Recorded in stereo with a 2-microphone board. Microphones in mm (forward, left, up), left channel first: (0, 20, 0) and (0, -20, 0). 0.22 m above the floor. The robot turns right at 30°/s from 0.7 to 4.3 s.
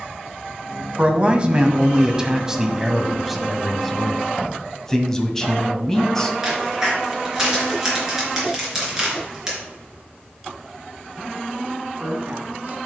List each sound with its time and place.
1.0 s a man speaking: 75° right, 1.2 m; by 6.3 s 25° left, 1.2 m
6.4 s a crack: 10° right (ahead or behind), 4 m
11.9 s a man speaking: 40° right (ahead or behind), 1.4 m